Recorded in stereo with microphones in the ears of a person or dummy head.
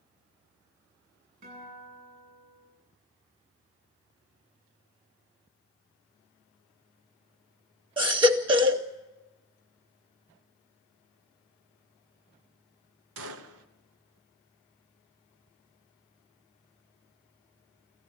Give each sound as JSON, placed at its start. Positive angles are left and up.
{"t": 1.4, "sound": "a guitar", "side_deg": -65, "distance_m": 8.5}
{"t": 8.0, "sound": "a baby crying", "side_deg": -25, "distance_m": 0.7}
{"t": 13.2, "sound": "a gunshot", "side_deg": -85, "distance_m": 1.0}